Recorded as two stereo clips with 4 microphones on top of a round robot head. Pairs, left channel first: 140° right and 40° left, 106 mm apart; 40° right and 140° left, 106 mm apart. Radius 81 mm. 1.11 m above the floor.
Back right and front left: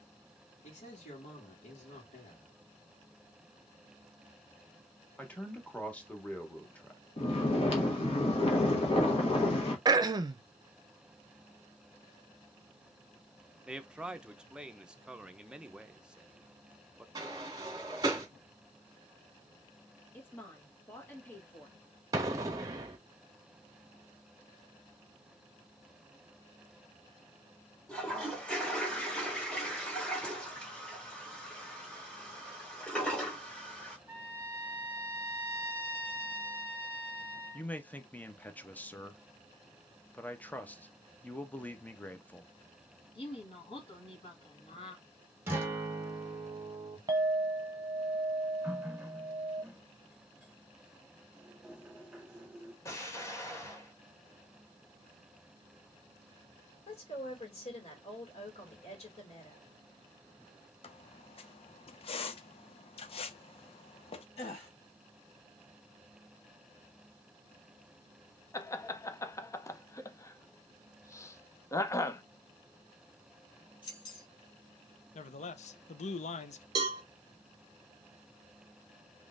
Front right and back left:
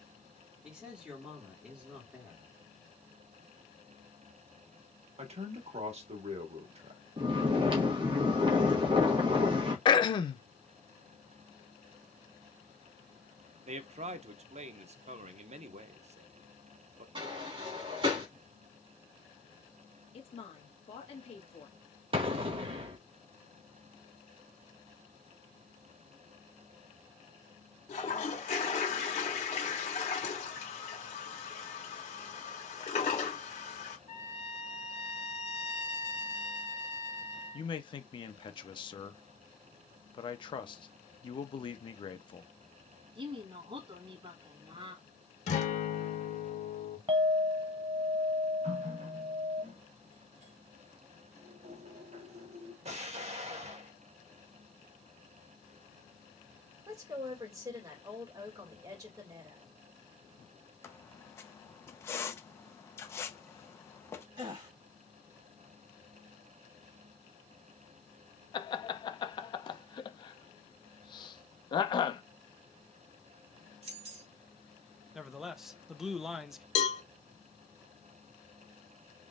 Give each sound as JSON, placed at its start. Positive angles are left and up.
{"t": 0.6, "sound": "a man speaking", "azimuth_deg": -140, "distance_m": 1.9}
{"t": 5.2, "sound": "a man speaking", "azimuth_deg": 145, "distance_m": 1.3}
{"t": 7.2, "sound": "snoring", "azimuth_deg": -175, "distance_m": 1.2}
{"t": 9.8, "sound": "throat clearing", "azimuth_deg": -5, "distance_m": 0.6}
{"t": 13.7, "sound": "a man speaking", "azimuth_deg": 120, "distance_m": 0.6}
{"t": 17.1, "sound": "a sliding door", "azimuth_deg": 95, "distance_m": 0.9}
{"t": 20.1, "sound": "a woman speaking", "azimuth_deg": -70, "distance_m": 1.3}
{"t": 22.1, "sound": "an explosion", "azimuth_deg": 100, "distance_m": 0.6}
{"t": 27.9, "sound": "a toilet flushing", "azimuth_deg": -60, "distance_m": 1.2}
{"t": 34.1, "sound": "a trumpet", "azimuth_deg": -30, "distance_m": 1.6}
{"t": 37.5, "sound": "a man speaking", "azimuth_deg": -65, "distance_m": 0.8}
{"t": 43.1, "sound": "a woman speaking", "azimuth_deg": -175, "distance_m": 1.4}
{"t": 45.5, "sound": "a guitar", "azimuth_deg": -30, "distance_m": 1.1}
{"t": 47.1, "sound": "a clink", "azimuth_deg": 95, "distance_m": 0.7}
{"t": 48.6, "sound": "a running tap", "azimuth_deg": 120, "distance_m": 1.6}
{"t": 52.9, "sound": "an explosion", "azimuth_deg": 160, "distance_m": 1.6}
{"t": 56.9, "sound": "a woman speaking", "azimuth_deg": -160, "distance_m": 2.5}
{"t": 60.8, "sound": "a squeak", "azimuth_deg": -105, "distance_m": 0.6}
{"t": 64.4, "sound": "a gasp", "azimuth_deg": -165, "distance_m": 2.5}
{"t": 68.5, "sound": "laughter", "azimuth_deg": -80, "distance_m": 0.7}
{"t": 73.8, "sound": "keys jangling", "azimuth_deg": 175, "distance_m": 1.7}
{"t": 75.2, "sound": "a man speaking", "azimuth_deg": -130, "distance_m": 0.6}
{"t": 76.8, "sound": "a cowbell", "azimuth_deg": -15, "distance_m": 1.3}